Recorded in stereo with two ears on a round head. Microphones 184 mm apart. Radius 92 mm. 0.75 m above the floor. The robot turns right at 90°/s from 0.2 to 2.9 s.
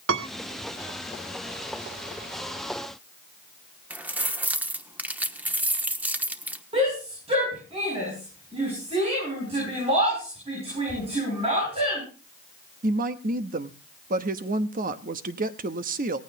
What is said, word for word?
Mister Penis, you seem to be lost between two mountains. He might need them, but his one thought was to get to Lucille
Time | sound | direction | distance
0.1 | a piano | 65° right (ahead or behind) | 1.4 m
3.9 | keys jangling | 10° right (ahead or behind) | 1.0 m
6.7 | a shout | 30° right (ahead or behind) | 9 m
12.8 | a woman speaking | 40° right (ahead or behind) | 1.0 m